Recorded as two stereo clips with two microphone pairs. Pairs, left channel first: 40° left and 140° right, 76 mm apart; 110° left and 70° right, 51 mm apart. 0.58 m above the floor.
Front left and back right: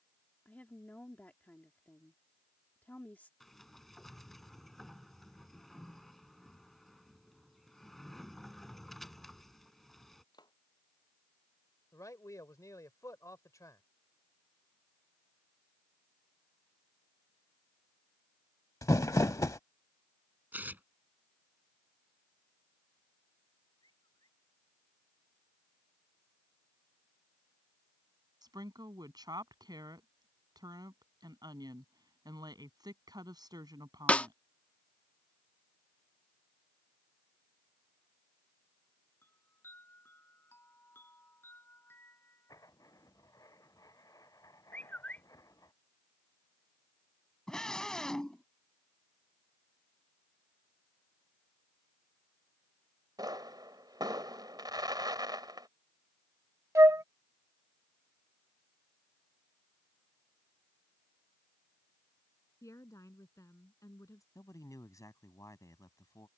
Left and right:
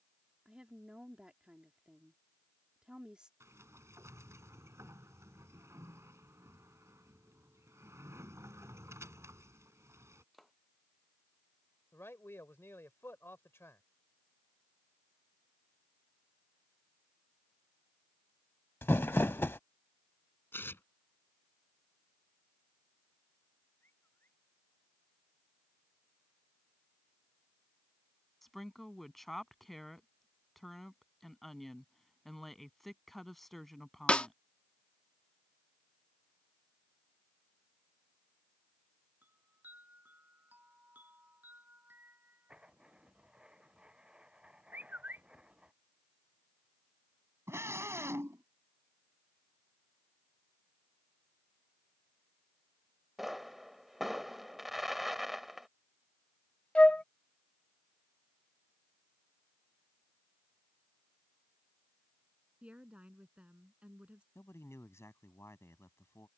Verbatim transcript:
I have known that kind of thing. Tell me... St- The right wheel was nearly a foot off the track. Sprinkle with chopped carrot, turnip, and onion, and lay a thick cut of sturgeon upon it. Pierre dined with them and would have... Nobody knew exactly why they had left the fort.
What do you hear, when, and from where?
0.5 s a woman speaking: 10° right
3.4 s a sliding door: 45° right
10.3 s a clap: 20° left
11.9 s a man speaking: 80° left
18.8 s crumpling: 80° left
20.5 s tearing paper: 155° left
23.8 s a bird: 65° left
28.4 s a woman speaking: 165° right
34.1 s a snare drum: 90° left
39.2 s a chime: 20° right
42.5 s writing: 5° left
44.7 s a bird: 25° right
47.5 s a scream: 40° right
53.2 s a pop: 155° right
56.8 s a flute: 175° left
62.6 s a woman speaking: straight ahead
64.3 s a man speaking: 80° left